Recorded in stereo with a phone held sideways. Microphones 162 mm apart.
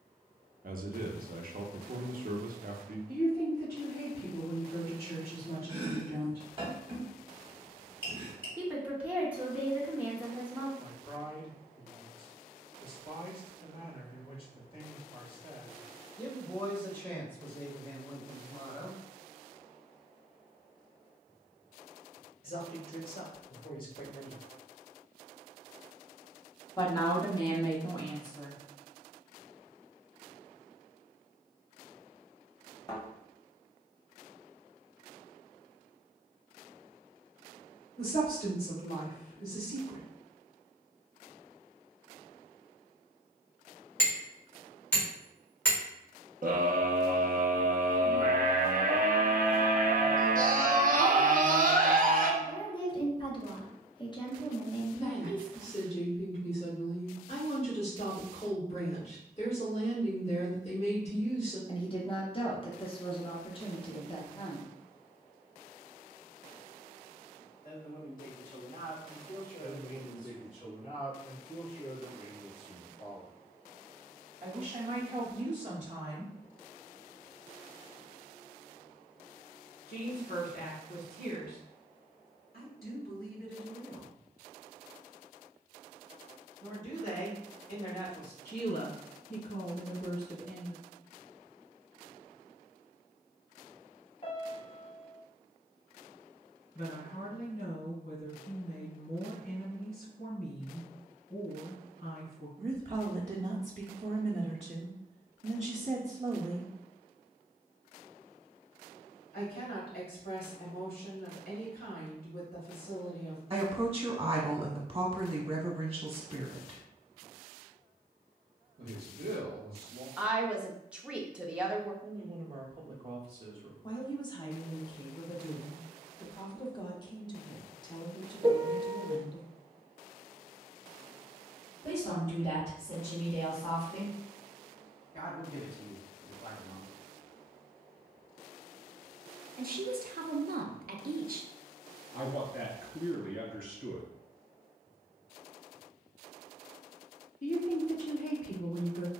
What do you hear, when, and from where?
0.6 s a man speaking: 65° right (ahead or behind), 0.5 m
3.1 s a woman speaking: 80° left, 1.2 m
5.7 s chopping: 30° right (ahead or behind), 1.3 m
8.6 s a woman speaking: 10° right (ahead or behind), 0.9 m
10.8 s a man speaking: 35° left (ahead or behind), 1.1 m
16.2 s a man speaking: 15° left (ahead or behind), 1.2 m
22.4 s a man speaking: 70° left (ahead or behind), 1.0 m
26.8 s a woman speaking: 25° left (ahead or behind), 0.8 m
32.9 s a thud: 25° left (ahead or behind), 1.4 m
38.0 s a woman speaking: 55° left (ahead or behind), 1.8 m
44.0 s hammering: 10° left (ahead or behind), 1.5 m
46.4 s a scream: 60° right (ahead or behind), 0.6 m
52.4 s a woman speaking: 30° left (ahead or behind), 0.7 m
54.9 s a woman speaking: 40° left (ahead or behind), 1.5 m
61.7 s a woman speaking: 35° left (ahead or behind), 0.6 m
67.6 s a man speaking: 55° left (ahead or behind), 1.3 m
69.6 s a man speaking: 50° left (ahead or behind), 1.7 m
74.4 s a woman speaking: 45° right (ahead or behind), 0.9 m
79.9 s a woman speaking: 80° left, 1.2 m
82.5 s a woman speaking: 75° left (ahead or behind), 1.3 m
86.6 s a man speaking: 55° left (ahead or behind), 2.0 m
88.5 s a woman speaking: 80° left, 1.6 m
94.2 s a piano: 35° left (ahead or behind), 0.7 m
96.8 s a woman speaking: 85° left, 1.5 m
102.6 s a woman speaking: 45° right (ahead or behind), 0.5 m
109.3 s a woman speaking: 70° left (ahead or behind), 1.8 m
113.5 s a woman speaking: 35° right (ahead or behind), 0.9 m
118.8 s a man speaking: 75° right (ahead or behind), 0.6 m
120.2 s a woman speaking: 5° right (ahead or behind), 0.6 m
122.0 s a man speaking: 40° right (ahead or behind), 0.9 m
123.8 s a woman speaking: 30° left (ahead or behind), 0.6 m
128.4 s a piano: 25° right (ahead or behind), 0.5 m
131.8 s a woman speaking: 30° left (ahead or behind), 1.7 m
135.1 s a man speaking: 35° left (ahead or behind), 1.8 m
139.6 s a woman speaking: 65° right (ahead or behind), 0.5 m
142.1 s a man speaking: 80° left, 1.7 m
147.4 s a woman speaking: 55° left (ahead or behind), 0.7 m